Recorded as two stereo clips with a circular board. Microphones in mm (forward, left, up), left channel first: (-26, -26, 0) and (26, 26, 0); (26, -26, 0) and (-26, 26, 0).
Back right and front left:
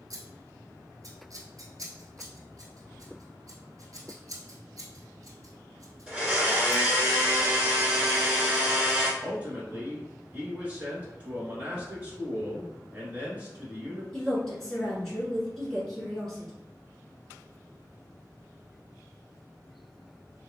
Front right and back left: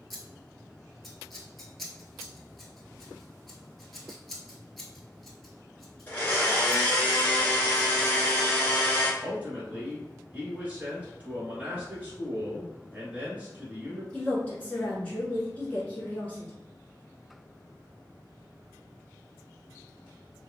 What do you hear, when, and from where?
0.1 s scissors: 45° left, 0.8 m
6.1 s a blender: 5° right, 1.2 m
9.2 s a man speaking: 85° left, 1.4 m
14.1 s a woman speaking: 65° right, 1.1 m